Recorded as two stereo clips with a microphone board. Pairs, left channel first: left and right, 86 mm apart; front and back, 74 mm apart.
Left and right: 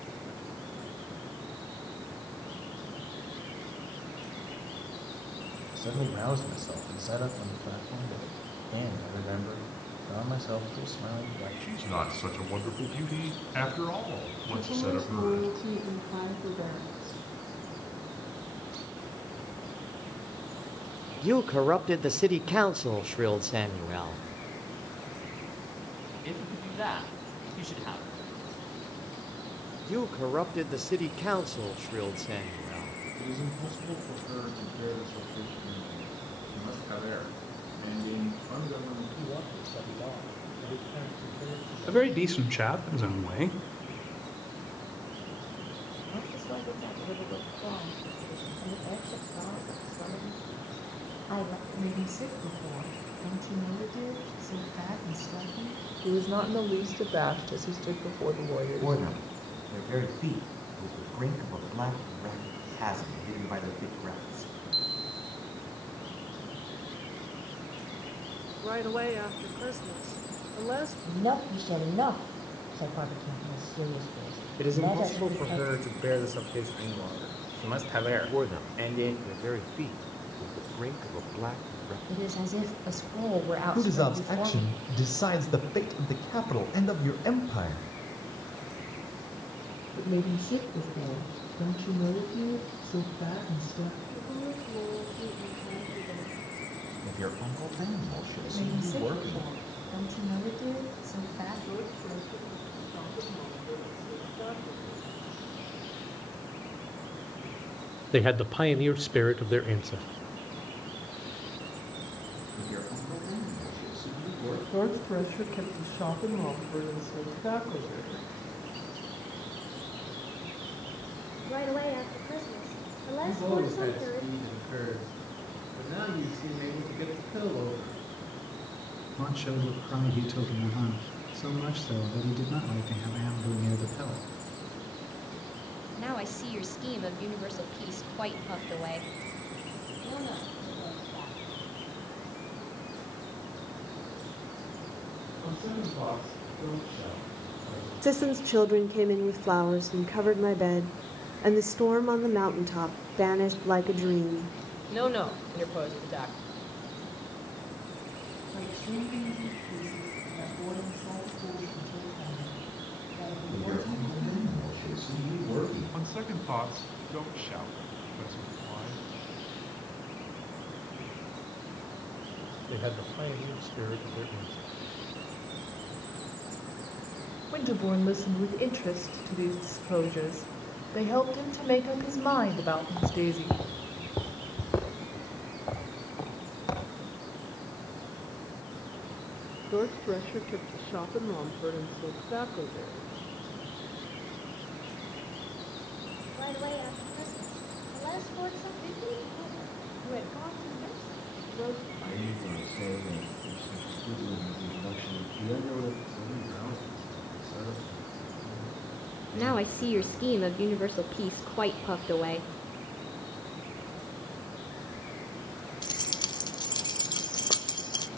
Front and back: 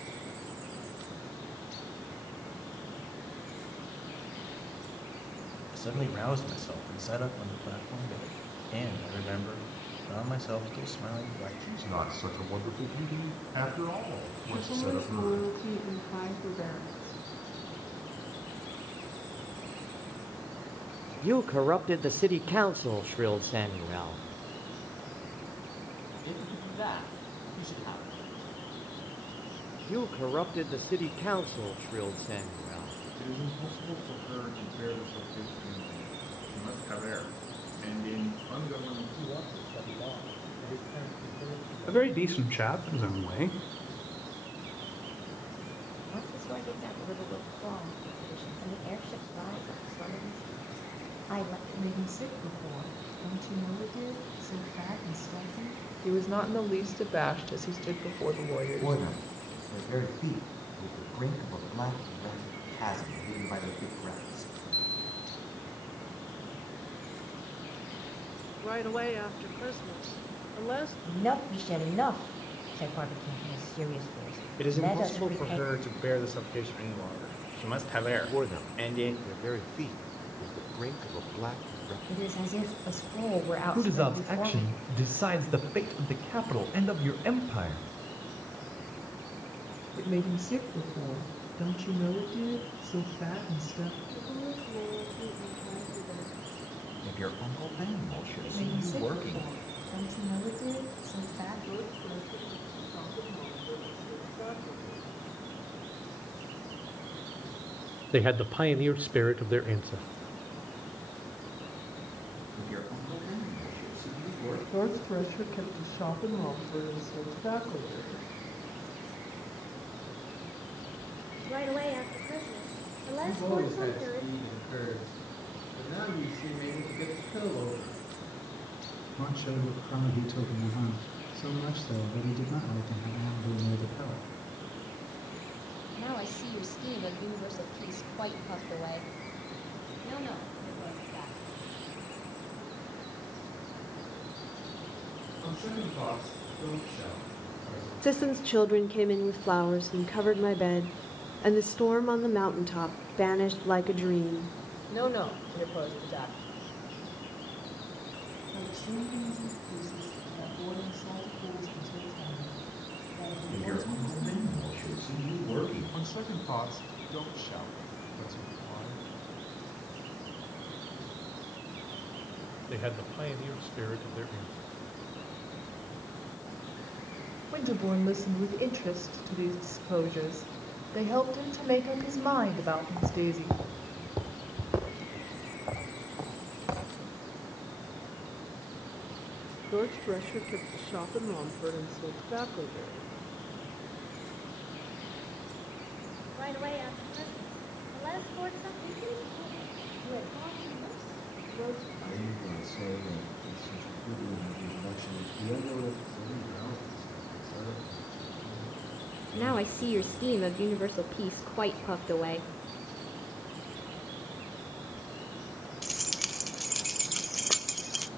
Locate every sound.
5.7 s a man speaking: 85° right, 2.5 m
11.6 s a man speaking: 170° left, 3 m
14.5 s a woman speaking: 60° right, 3.5 m
21.2 s a man speaking: 155° right, 0.8 m
26.2 s a man speaking: straight ahead, 3.5 m
29.9 s a man speaking: 10° right, 0.8 m
33.2 s a man speaking: 115° right, 4.5 m
39.2 s a man speaking: 35° left, 2.5 m
41.9 s a man speaking: 10° left, 1.3 m
46.1 s a woman speaking: 65° left, 1.7 m
51.7 s a woman speaking: 135° right, 3 m
56.0 s a woman speaking: 85° right, 1.5 m
58.8 s a man speaking: 35° right, 3 m
64.7 s a chime: 75° right, 0.7 m
68.6 s a woman speaking: 65° right, 0.9 m
71.0 s a woman speaking: 80° right, 2.5 m
74.6 s a man speaking: 70° right, 1.7 m
78.1 s a man speaking: 60° right, 0.9 m
82.1 s a woman speaking: 50° right, 2.5 m
83.8 s a man speaking: 120° left, 1.6 m
90.0 s a woman speaking: 90° left, 3.5 m
94.1 s a woman speaking: 40° left, 4.5 m
97.0 s a man speaking: 55° right, 2 m
98.4 s a woman speaking: 140° right, 3.5 m
101.7 s a woman speaking: 40° left, 5.5 m
108.1 s a man speaking: 175° right, 0.8 m
112.6 s a man speaking: 125° right, 6.5 m
114.7 s a woman speaking: 35° left, 3 m
121.5 s a woman speaking: 120° left, 1.5 m
123.2 s a man speaking: 40° right, 6 m
129.2 s a man speaking: straight ahead, 5 m
135.9 s a woman speaking: 5° left, 2 m
140.0 s a woman speaking: 70° left, 2.5 m
145.4 s a man speaking: 85° right, 7 m
148.0 s a woman speaking: 60° right, 1.0 m
154.9 s a woman speaking: 5° left, 2 m
158.5 s a woman speaking: 25° left, 7 m
163.5 s a man speaking: 65° right, 8 m
165.9 s a man speaking: 15° right, 2.5 m
172.7 s a man speaking: 110° right, 1.4 m
177.5 s a woman speaking: 140° left, 2 m
183.0 s footsteps: 170° left, 1.4 m; by 186.8 s 135° left, 5.5 m
189.7 s a woman speaking: 115° left, 0.8 m
196.3 s a woman speaking: 115° left, 3 m
198.8 s a woman speaking: 165° left, 2 m
202.0 s a man speaking: 25° left, 4 m
206.0 s a man speaking: 10° right, 6 m
209.3 s a woman speaking: 40° left, 0.9 m
215.8 s keys jangling: 90° left, 0.8 m